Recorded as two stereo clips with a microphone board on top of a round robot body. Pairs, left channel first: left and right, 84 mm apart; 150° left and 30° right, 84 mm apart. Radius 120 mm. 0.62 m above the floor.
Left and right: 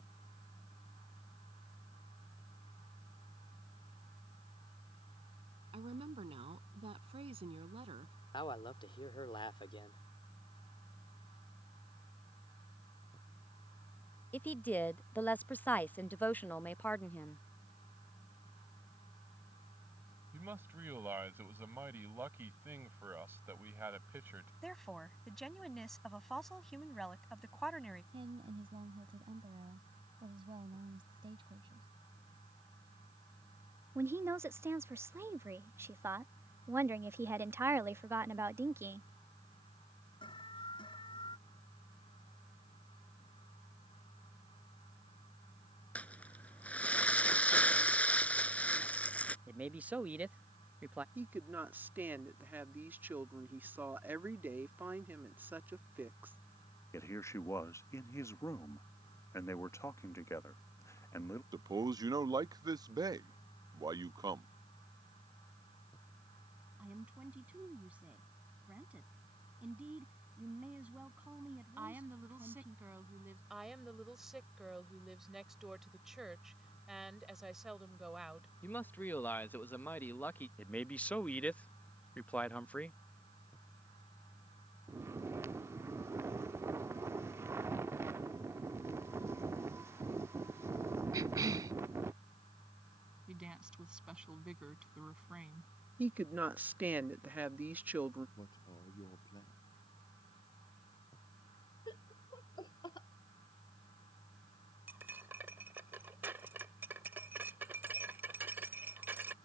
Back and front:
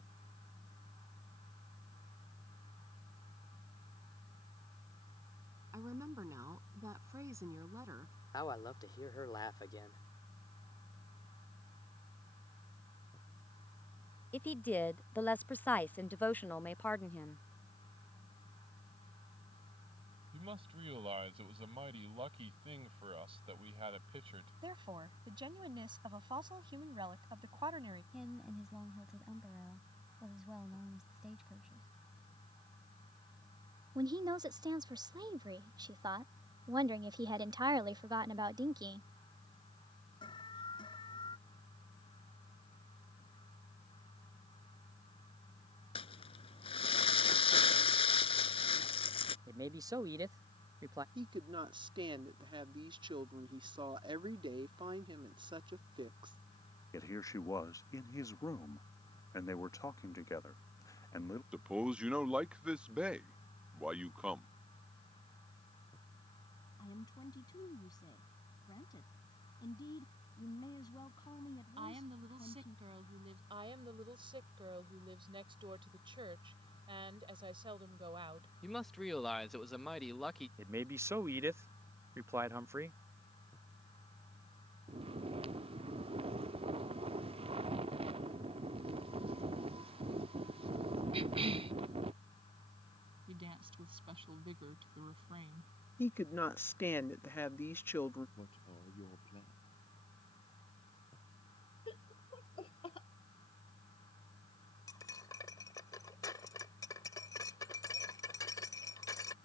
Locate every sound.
5.7 s a woman speaking: 90° right
8.3 s a man speaking: 110° left
14.3 s a woman speaking: 120° left
20.3 s a man speaking: 25° right
24.6 s a woman speaking: 5° left
28.1 s a woman speaking: 115° right
34.0 s a woman speaking: 40° right
40.2 s an alarm: 115° left
46.0 s crumpling: 165° left
49.5 s a man speaking: 25° right
51.1 s a woman speaking: 25° right
56.9 s a man speaking: 125° left
61.5 s a man speaking: 105° right
66.8 s a woman speaking: 165° right
71.8 s a woman speaking: 25° right
73.5 s a woman speaking: 5° right
78.6 s a man speaking: 65° left
80.6 s a man speaking: 20° left
84.9 s snoring: 30° right
91.1 s a cough: 40° right
93.3 s a woman speaking: 10° right
96.0 s a woman speaking: 155° right
98.4 s a man speaking: 130° left
101.9 s laughter: 125° left
104.9 s cutlery clinking: 160° right